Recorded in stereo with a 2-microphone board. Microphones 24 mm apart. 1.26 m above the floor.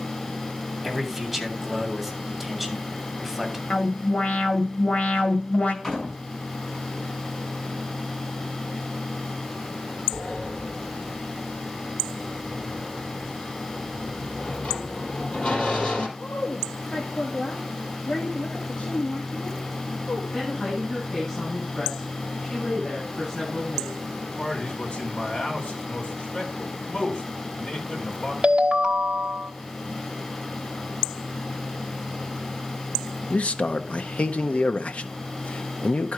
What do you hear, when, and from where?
0.8 s a man speaking: 5° left (ahead or behind), 3 m
3.7 s an alarm: 65° left (ahead or behind), 1.8 m
5.8 s a door slam: 25° left (ahead or behind), 7.5 m
10.1 s a sliding door: 50° left (ahead or behind), 4.5 m
16.2 s a woman speaking: 65° left (ahead or behind), 2.5 m
20.3 s a woman speaking: 15° left (ahead or behind), 7.5 m
24.2 s a man speaking: 55° left (ahead or behind), 5 m
28.4 s a ringtone: 50° right (ahead or behind), 0.9 m
33.3 s a man speaking: 70° left (ahead or behind), 0.8 m